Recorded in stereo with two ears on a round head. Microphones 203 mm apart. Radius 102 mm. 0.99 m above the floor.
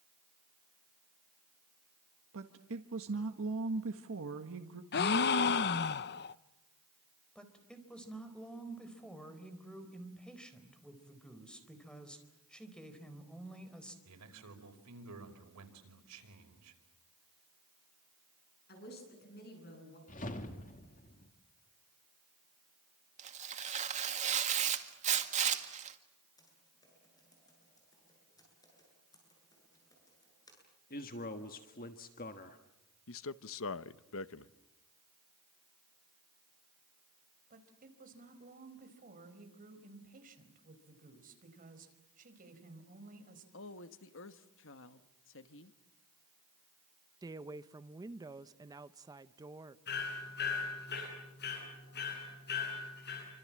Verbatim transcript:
But it was not long before he grew. But it was not long before he grew impatient with the goose because she gave him only a... The inexorable finger underwent no change. I wish the committee room were open. Israel was Flint's gunner. He stepped aside, beckoning. But it was not long before he grew impatient with the goose because she gave him only a... Oh, it's the Earth Child, said he. Stay away from windows and outside doors.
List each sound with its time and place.
2.3 s a woman speaking: 65° right (ahead or behind), 1.7 m
4.9 s a gasp: 45° left (ahead or behind), 0.7 m
7.3 s a woman speaking: 5° left (ahead or behind), 4 m
14.1 s a man speaking: 80° right, 5.5 m
18.7 s a woman speaking: 45° left (ahead or behind), 9.5 m
20.1 s a whoosh: 35° left (ahead or behind), 2.5 m
23.2 s tearing paper: 30° right (ahead or behind), 2 m
26.4 s typing on a keyboard: 15° left (ahead or behind), 9 m
30.9 s a man speaking: 40° left (ahead or behind), 1.5 m
33.1 s a man speaking: 65° left (ahead or behind), 0.9 m
37.5 s a woman speaking: 40° right (ahead or behind), 4.5 m
43.5 s a woman speaking: 60° left (ahead or behind), 1.2 m
47.2 s a woman speaking: 15° right (ahead or behind), 0.8 m
49.9 s hammering: 50° left (ahead or behind), 9 m